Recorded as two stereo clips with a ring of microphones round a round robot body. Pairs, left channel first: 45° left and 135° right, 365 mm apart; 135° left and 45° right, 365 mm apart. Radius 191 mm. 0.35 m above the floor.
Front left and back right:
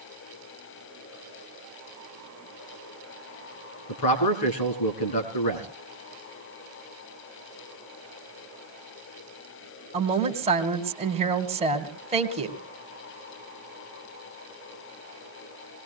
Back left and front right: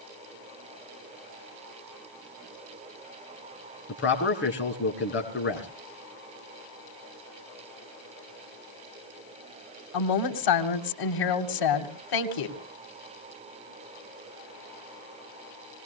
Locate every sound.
3.9 s a man speaking: 75° left, 4 m
9.9 s a woman speaking: 155° left, 3 m